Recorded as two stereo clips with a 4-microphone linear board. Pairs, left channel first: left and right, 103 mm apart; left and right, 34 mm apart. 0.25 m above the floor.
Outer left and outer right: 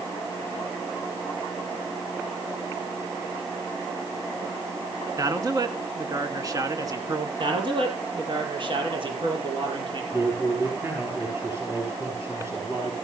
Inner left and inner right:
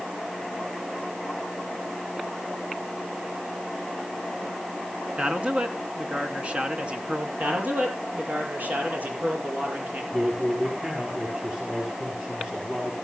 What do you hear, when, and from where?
5.2 s a man speaking: 35° right (ahead or behind), 2 m
7.4 s a man speaking: 50° right (ahead or behind), 5.5 m
10.1 s a man speaking: 25° right (ahead or behind), 5 m